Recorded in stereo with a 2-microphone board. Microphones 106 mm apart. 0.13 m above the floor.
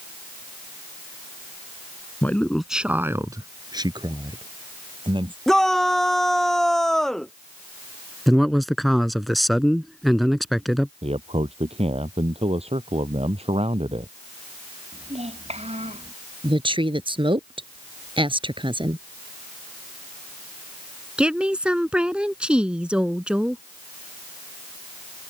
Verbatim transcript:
My little child, she cried, and then goal! And what was the cause of this sudden and unexpected up? They approached the camp until a circle of them surrounded it. The tree that smoked? Asked her cousin. Give me some bread and cheese, old Joe.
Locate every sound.
2.2 s a man speaking: 15° left (ahead or behind); by 5.4 s 50° right (ahead or behind)
5.5 s a shout: 5° left (ahead or behind)
8.3 s a man speaking: centre (ahead or behind)
11.0 s a man speaking: 70° right (ahead or behind)
14.9 s a child speaking: 80° right
16.4 s a woman speaking: 55° right (ahead or behind)
21.2 s a woman speaking: 10° right (ahead or behind)